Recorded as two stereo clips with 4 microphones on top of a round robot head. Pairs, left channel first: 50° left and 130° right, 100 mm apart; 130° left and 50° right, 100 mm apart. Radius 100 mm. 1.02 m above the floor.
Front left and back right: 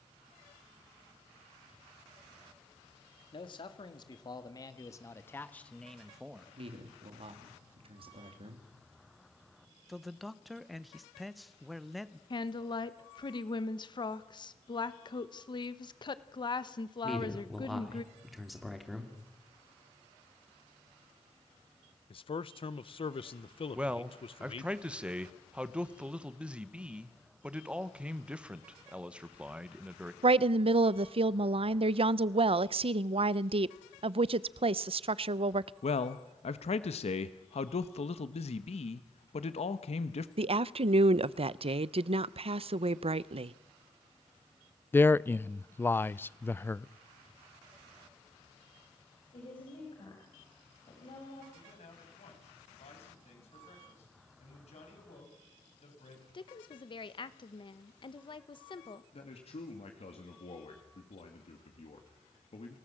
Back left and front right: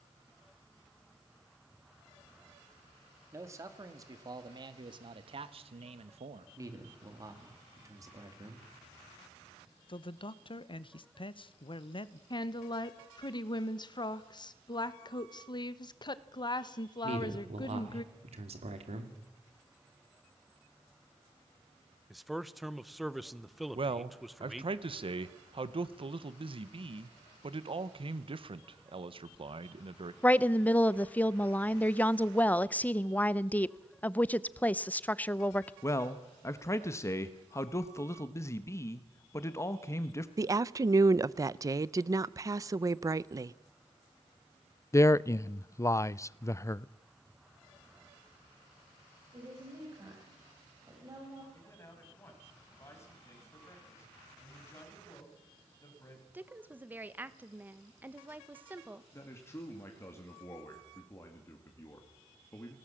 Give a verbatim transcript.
No sufferings befall the man who is not attached to name and form. Mira, olá, estamos atrasando. So the doctor and his pets were led. Candlelight, pretty women's frocks, black coat sleeves, cut glass and flowers Mira, are good and green. Returns the bridegroom. His first term of service in the Philippines well, was I've tried to say, how doth the little busy bee, but it all came different, Alice replied in a very... Right in the middle of the field malign, there yawns a well exceeding wide and deep, of which its place the structure will work... Well, I've tried to say, how doth the little busy bee, but it all came different... The afternoon of that day did not pass away brightly. Therein lies the hurt. It is a new kind, but no more... He went out at once to buy some things for Becky. And when Johnny awoke, the bread... Dickens was a very active man, and his life was simple. That is true, my cousin of Warwick, replied the Duke of York. But we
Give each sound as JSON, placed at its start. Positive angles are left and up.
{"t": 3.3, "sound": "a man speaking", "azimuth_deg": 15, "distance_m": 2.0}
{"t": 6.6, "sound": "a man speaking", "azimuth_deg": -105, "distance_m": 3.0}
{"t": 9.9, "sound": "a man speaking", "azimuth_deg": 140, "distance_m": 1.0}
{"t": 12.3, "sound": "a woman speaking", "azimuth_deg": 90, "distance_m": 1.3}
{"t": 17.0, "sound": "a man speaking", "azimuth_deg": -40, "distance_m": 3.0}
{"t": 22.1, "sound": "a man speaking", "azimuth_deg": 40, "distance_m": 0.9}
{"t": 23.8, "sound": "a man speaking", "azimuth_deg": -50, "distance_m": 1.3}
{"t": 30.2, "sound": "a woman speaking", "azimuth_deg": -155, "distance_m": 0.5}
{"t": 35.8, "sound": "a man speaking", "azimuth_deg": 65, "distance_m": 1.0}
{"t": 40.4, "sound": "a woman speaking", "azimuth_deg": -105, "distance_m": 0.6}
{"t": 44.9, "sound": "a man speaking", "azimuth_deg": 100, "distance_m": 0.6}
{"t": 49.3, "sound": "a woman speaking", "azimuth_deg": 10, "distance_m": 5.5}
{"t": 51.5, "sound": "a man speaking", "azimuth_deg": 65, "distance_m": 6.0}
{"t": 56.3, "sound": "a woman speaking", "azimuth_deg": 20, "distance_m": 1.3}
{"t": 59.1, "sound": "a man speaking", "azimuth_deg": 65, "distance_m": 2.5}